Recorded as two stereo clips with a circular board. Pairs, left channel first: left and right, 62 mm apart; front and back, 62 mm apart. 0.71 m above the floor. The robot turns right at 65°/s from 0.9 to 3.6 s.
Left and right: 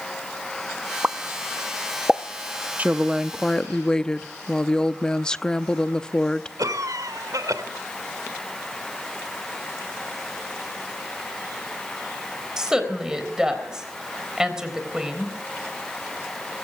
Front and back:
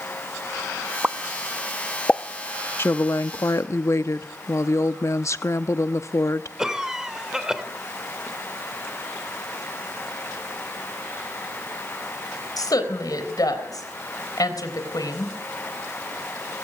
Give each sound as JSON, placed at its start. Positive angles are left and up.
{"t": 1.0, "sound": "a pop", "azimuth_deg": -125, "distance_m": 0.6}
{"t": 2.8, "sound": "a woman speaking", "azimuth_deg": -35, "distance_m": 0.7}
{"t": 6.6, "sound": "a cough", "azimuth_deg": -100, "distance_m": 2.5}
{"t": 12.6, "sound": "a woman speaking", "azimuth_deg": -10, "distance_m": 3.5}